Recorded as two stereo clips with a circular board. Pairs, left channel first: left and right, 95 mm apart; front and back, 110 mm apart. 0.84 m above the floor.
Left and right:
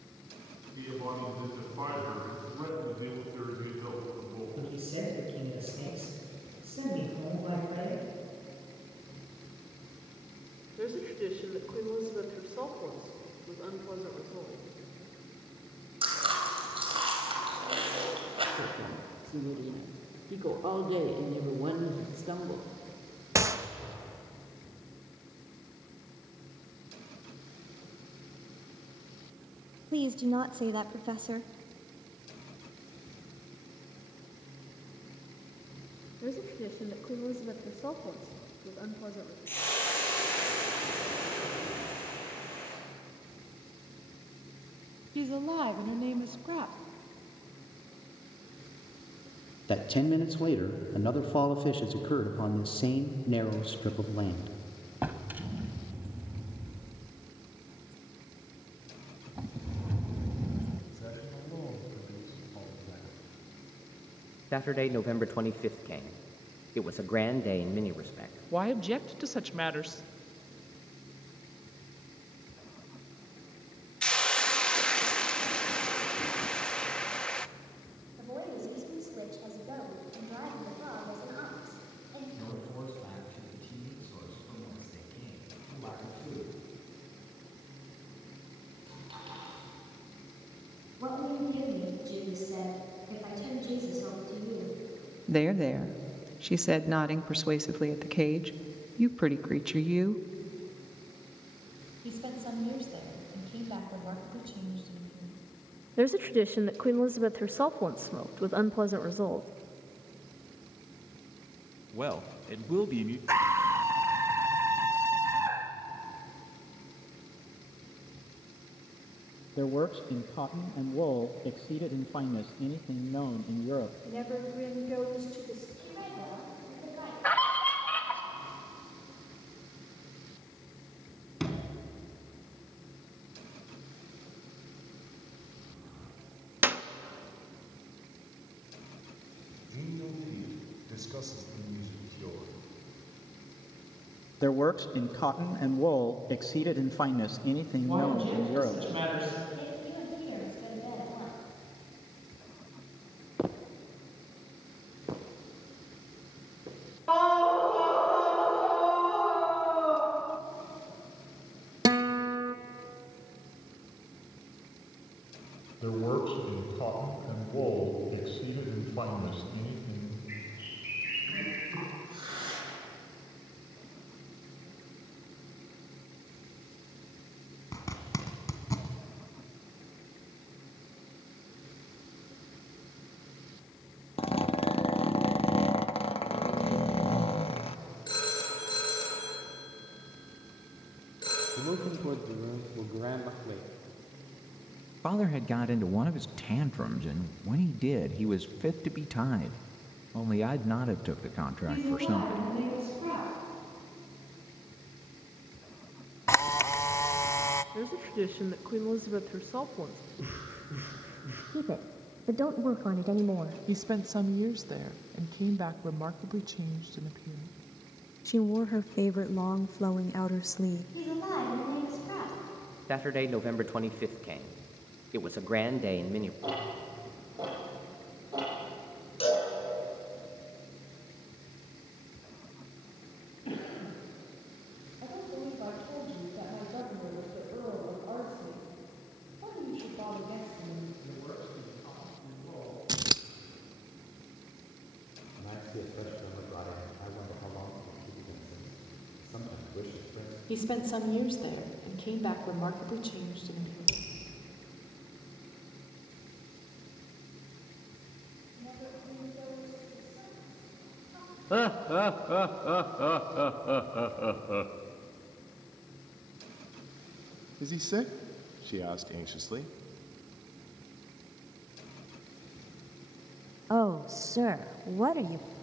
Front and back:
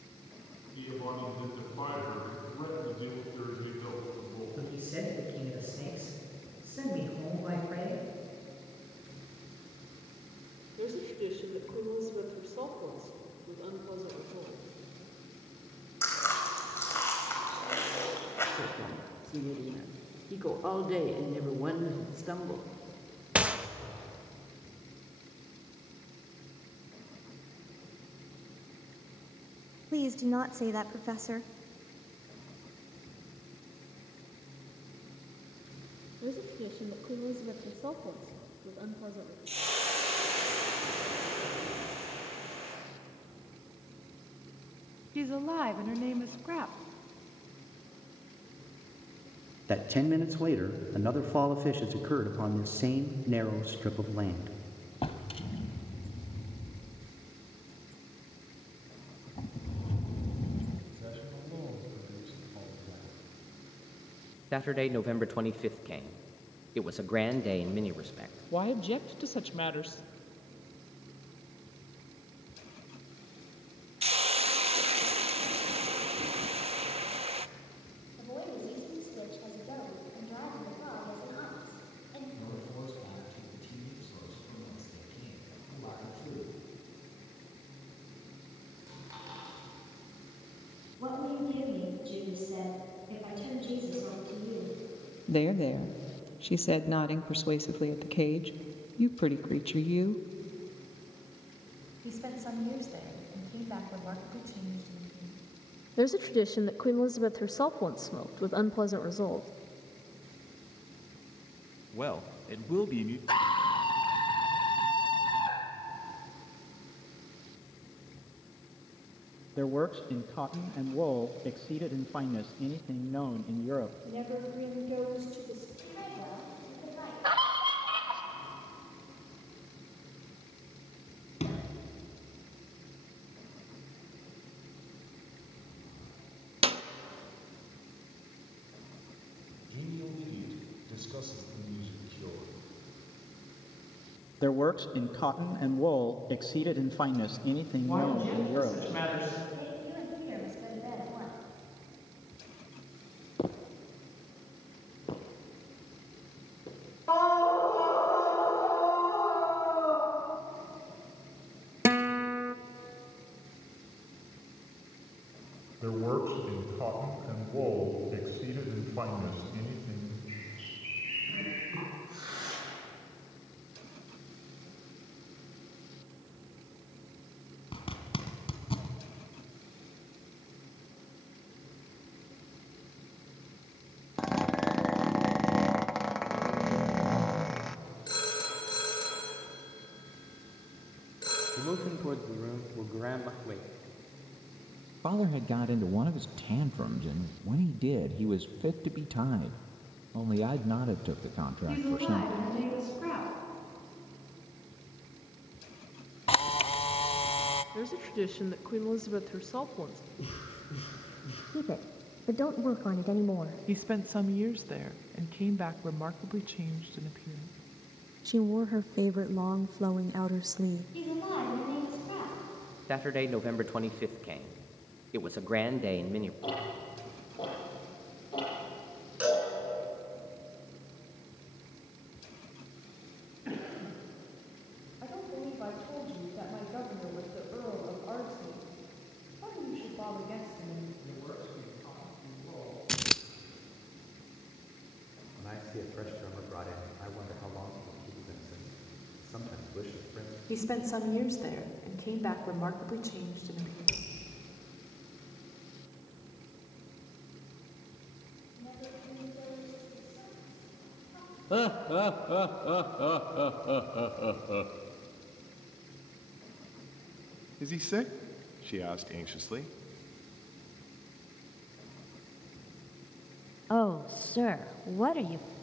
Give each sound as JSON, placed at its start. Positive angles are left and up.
{"t": 0.8, "sound": "a man speaking", "azimuth_deg": -40, "distance_m": 8.5}
{"t": 4.6, "sound": "a man speaking", "azimuth_deg": -110, "distance_m": 9.5}
{"t": 10.8, "sound": "a woman speaking", "azimuth_deg": -170, "distance_m": 3.0}
{"t": 16.0, "sound": "chewing", "azimuth_deg": -65, "distance_m": 5.0}
{"t": 18.6, "sound": "a woman speaking", "azimuth_deg": -95, "distance_m": 1.9}
{"t": 23.4, "sound": "a gunshot", "azimuth_deg": -110, "distance_m": 1.0}
{"t": 29.9, "sound": "a woman speaking", "azimuth_deg": -115, "distance_m": 0.8}
{"t": 36.2, "sound": "a woman speaking", "azimuth_deg": 150, "distance_m": 1.3}
{"t": 39.5, "sound": "a hiss", "azimuth_deg": 155, "distance_m": 8.0}
{"t": 45.1, "sound": "a woman speaking", "azimuth_deg": -105, "distance_m": 1.3}
{"t": 49.7, "sound": "a man speaking", "azimuth_deg": 110, "distance_m": 1.4}
{"t": 55.0, "sound": "a drawer", "azimuth_deg": -20, "distance_m": 1.3}
{"t": 60.9, "sound": "a man speaking", "azimuth_deg": 145, "distance_m": 4.5}
{"t": 64.5, "sound": "a man speaking", "azimuth_deg": 95, "distance_m": 0.7}
{"t": 68.5, "sound": "a woman speaking", "azimuth_deg": -5, "distance_m": 0.9}
{"t": 74.0, "sound": "a hiss", "azimuth_deg": 170, "distance_m": 0.7}
{"t": 78.2, "sound": "a woman speaking", "azimuth_deg": -40, "distance_m": 6.0}
{"t": 82.4, "sound": "a man speaking", "azimuth_deg": 15, "distance_m": 5.5}
{"t": 88.9, "sound": "a dropped coin", "azimuth_deg": -120, "distance_m": 8.5}
{"t": 91.0, "sound": "a woman speaking", "azimuth_deg": -145, "distance_m": 9.0}
{"t": 95.3, "sound": "a woman speaking", "azimuth_deg": -5, "distance_m": 1.0}
{"t": 102.0, "sound": "a woman speaking", "azimuth_deg": -115, "distance_m": 4.5}
{"t": 106.0, "sound": "a woman speaking", "azimuth_deg": -30, "distance_m": 0.7}
{"t": 111.9, "sound": "a man speaking", "azimuth_deg": -45, "distance_m": 0.9}
{"t": 113.3, "sound": "a scream", "azimuth_deg": -35, "distance_m": 1.2}
{"t": 119.6, "sound": "a man speaking", "azimuth_deg": 85, "distance_m": 0.7}
{"t": 124.0, "sound": "a woman speaking", "azimuth_deg": 170, "distance_m": 2.5}
{"t": 125.8, "sound": "a woman speaking", "azimuth_deg": -50, "distance_m": 6.5}
{"t": 127.2, "sound": "a scream", "azimuth_deg": 155, "distance_m": 1.3}
{"t": 131.4, "sound": "a sliding door", "azimuth_deg": 0, "distance_m": 3.5}
{"t": 136.6, "sound": "a clap", "azimuth_deg": -155, "distance_m": 0.8}
{"t": 139.7, "sound": "a man speaking", "azimuth_deg": -140, "distance_m": 4.0}
{"t": 144.4, "sound": "a man speaking", "azimuth_deg": 45, "distance_m": 1.1}
{"t": 147.9, "sound": "a woman speaking", "azimuth_deg": -70, "distance_m": 8.0}
{"t": 149.5, "sound": "a woman speaking", "azimuth_deg": 120, "distance_m": 7.5}
{"t": 153.4, "sound": "footsteps", "azimuth_deg": -10, "distance_m": 1.4}
{"t": 157.1, "sound": "a scream", "azimuth_deg": 15, "distance_m": 0.8}
{"t": 161.8, "sound": "a guitar", "azimuth_deg": -120, "distance_m": 1.3}
{"t": 165.8, "sound": "a man speaking", "azimuth_deg": 115, "distance_m": 4.0}
{"t": 170.3, "sound": "a bird", "azimuth_deg": -155, "distance_m": 8.5}
{"t": 172.1, "sound": "tearing paper", "azimuth_deg": -130, "distance_m": 9.0}
{"t": 177.7, "sound": "a zipper", "azimuth_deg": 35, "distance_m": 2.0}
{"t": 184.2, "sound": "a zipper", "azimuth_deg": 90, "distance_m": 0.7}
{"t": 188.1, "sound": "a phone ringing", "azimuth_deg": 50, "distance_m": 9.5}
{"t": 191.6, "sound": "a man speaking", "azimuth_deg": -100, "distance_m": 1.5}
{"t": 195.0, "sound": "a man speaking", "azimuth_deg": 175, "distance_m": 0.6}
{"t": 201.7, "sound": "a woman speaking", "azimuth_deg": -95, "distance_m": 8.5}
{"t": 206.3, "sound": "a camera shutter", "azimuth_deg": 25, "distance_m": 0.6}
{"t": 207.7, "sound": "a woman speaking", "azimuth_deg": -70, "distance_m": 0.9}
{"t": 210.2, "sound": "breathing", "azimuth_deg": -25, "distance_m": 4.0}
{"t": 211.5, "sound": "a woman speaking", "azimuth_deg": -50, "distance_m": 0.8}
{"t": 213.7, "sound": "a woman speaking", "azimuth_deg": -110, "distance_m": 0.7}
{"t": 218.2, "sound": "a woman speaking", "azimuth_deg": 135, "distance_m": 0.5}
{"t": 220.9, "sound": "a woman speaking", "azimuth_deg": 35, "distance_m": 7.5}
{"t": 222.9, "sound": "a man speaking", "azimuth_deg": -130, "distance_m": 1.0}
{"t": 226.4, "sound": "ticking", "azimuth_deg": -40, "distance_m": 9.0}
{"t": 229.2, "sound": "a cowbell", "azimuth_deg": 105, "distance_m": 8.5}
{"t": 233.4, "sound": "a cough", "azimuth_deg": 105, "distance_m": 5.5}
{"t": 235.0, "sound": "a woman speaking", "azimuth_deg": -90, "distance_m": 4.0}
{"t": 241.0, "sound": "a man speaking", "azimuth_deg": 50, "distance_m": 9.0}
{"t": 242.9, "sound": "scissors", "azimuth_deg": -80, "distance_m": 0.7}
{"t": 245.4, "sound": "a man speaking", "azimuth_deg": 85, "distance_m": 3.0}
{"t": 250.5, "sound": "a woman speaking", "azimuth_deg": 60, "distance_m": 3.0}
{"t": 253.9, "sound": "dripping", "azimuth_deg": -75, "distance_m": 2.0}
{"t": 258.6, "sound": "a woman speaking", "azimuth_deg": -40, "distance_m": 5.0}
{"t": 261.5, "sound": "laughter", "azimuth_deg": 15, "distance_m": 1.2}
{"t": 267.6, "sound": "a man speaking", "azimuth_deg": -105, "distance_m": 1.1}
{"t": 273.7, "sound": "a woman speaking", "azimuth_deg": -65, "distance_m": 0.6}